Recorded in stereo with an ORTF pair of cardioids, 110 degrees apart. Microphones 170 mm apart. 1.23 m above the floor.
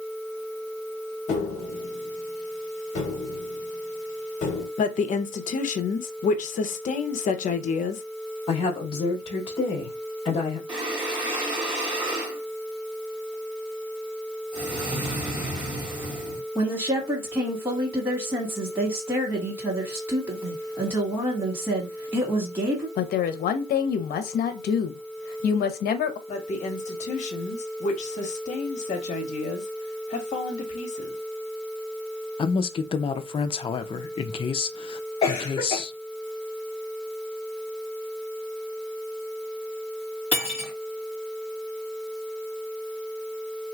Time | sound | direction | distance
1.3 | tapping | 45° left | 1.2 m
4.8 | a woman speaking | 45° left | 0.8 m
8.5 | a woman speaking | 30° left | 1.1 m
10.7 | breathing | 25° right | 1.8 m
16.6 | a woman speaking | 15° right | 1.9 m
23.0 | a woman speaking | 60° left | 0.8 m
26.3 | a woman speaking | 45° left | 1.2 m
32.4 | a woman speaking | 30° left | 0.6 m
35.2 | a cough | 30° left | 0.8 m
40.3 | cutlery clinking | 10° right | 1.9 m